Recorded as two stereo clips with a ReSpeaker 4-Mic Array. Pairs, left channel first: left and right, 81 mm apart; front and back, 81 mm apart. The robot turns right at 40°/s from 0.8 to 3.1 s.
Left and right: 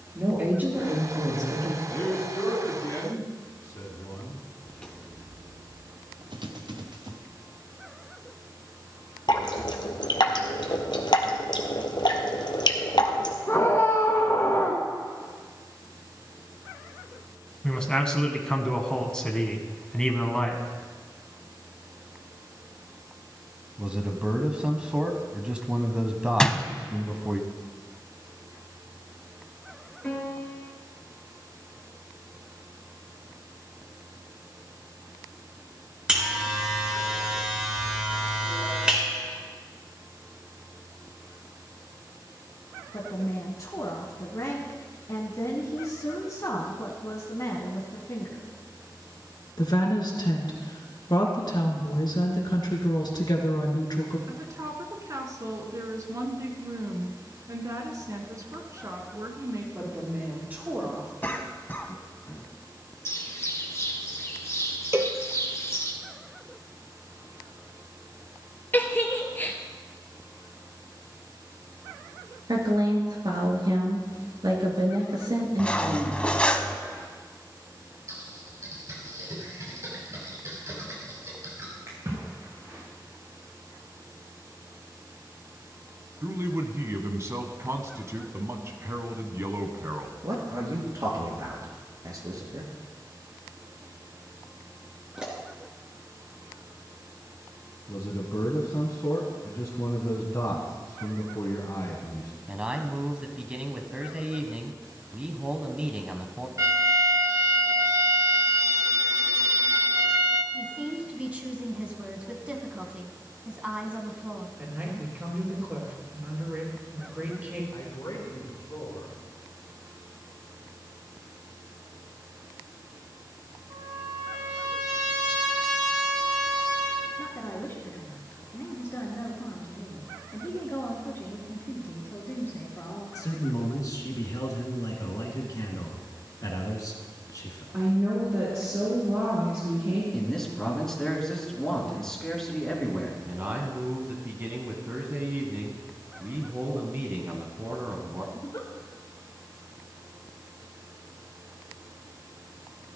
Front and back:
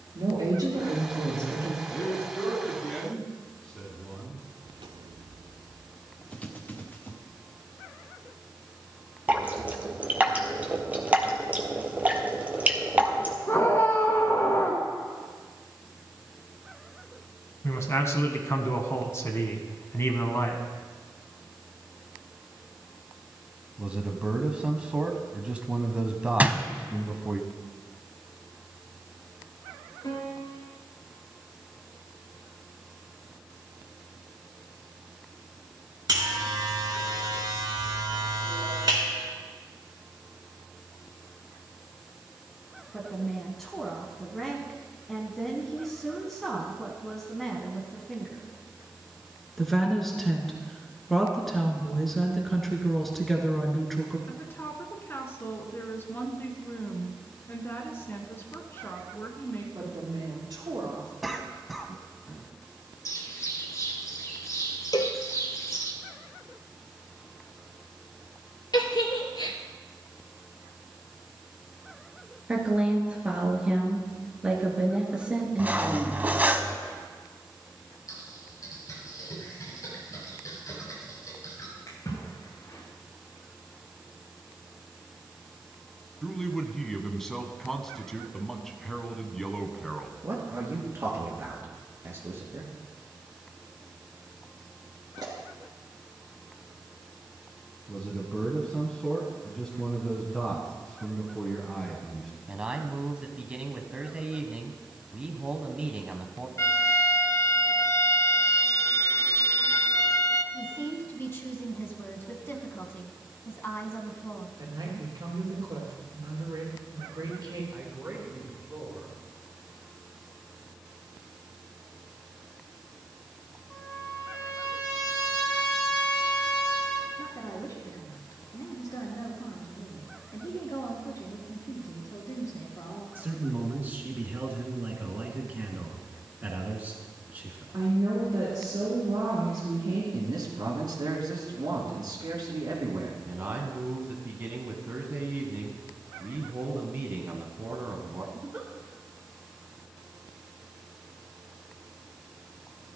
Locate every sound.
0.1 s a woman speaking: 155° right, 3.5 m; by 1.8 s 115° right, 3.5 m
1.9 s a man speaking: 30° left, 2 m; by 4.4 s 75° left, 2 m
4.7 s footsteps: 160° left, 0.9 m; by 7.5 s 65° right, 3 m
9.3 s dripping: 110° left, 1.2 m
13.5 s a scream: 45° left, 2 m
17.6 s a man speaking: 15° left, 1.3 m
23.8 s a man speaking: 135° right, 1.0 m
26.4 s a door slam: 155° left, 0.7 m
30.0 s a piano: 15° left, 3.5 m
36.1 s a buzzer: 165° right, 3.5 m
42.9 s a woman speaking: 85° left, 1.3 m
49.6 s a woman speaking: 85° left, 2 m
54.3 s a woman speaking: 55° right, 1.7 m
59.8 s a woman speaking: 155° right, 4 m
61.2 s a cough: 90° left, 1.2 m
63.0 s a bird: 40° left, 1.6 m
64.9 s a cowbell: 30° right, 1.0 m
68.7 s a giggle: 25° left, 1.2 m
72.5 s a woman speaking: 105° right, 3 m
75.6 s cutlery clinking: 145° left, 0.7 m
78.1 s typing on a keyboard: 40° right, 4.5 m
81.9 s a splash: 40° right, 4.5 m
86.2 s a man speaking: 80° right, 1.2 m
90.2 s a man speaking: 125° right, 3 m
95.2 s a pop: 165° right, 2.5 m
97.9 s a man speaking: 75° left, 1.3 m
102.5 s a man speaking: 135° right, 1.0 m
106.6 s a violin: 45° right, 0.6 m
110.5 s a woman speaking: 35° right, 1.4 m
114.6 s a man speaking: 155° right, 4 m
117.7 s a man speaking: 125° left, 3.5 m
123.7 s a trumpet: 80° right, 4.5 m
127.2 s a woman speaking: 35° left, 3 m
133.2 s a man speaking: 115° left, 2 m
137.7 s a woman speaking: 135° right, 4 m
140.1 s a man speaking: 175° left, 2.5 m
143.3 s a man speaking: 135° right, 1.3 m
148.3 s a giggle: 120° left, 2.5 m